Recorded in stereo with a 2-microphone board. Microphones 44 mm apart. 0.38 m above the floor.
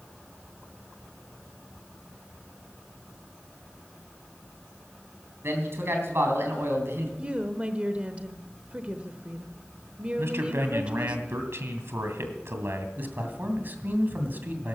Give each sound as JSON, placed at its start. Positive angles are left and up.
{"t": 5.4, "sound": "a man speaking", "side_deg": -65, "distance_m": 3.5}
{"t": 7.2, "sound": "a woman speaking", "side_deg": -25, "distance_m": 0.9}
{"t": 10.2, "sound": "a man speaking", "side_deg": -70, "distance_m": 2.0}
{"t": 13.0, "sound": "a man speaking", "side_deg": -50, "distance_m": 2.5}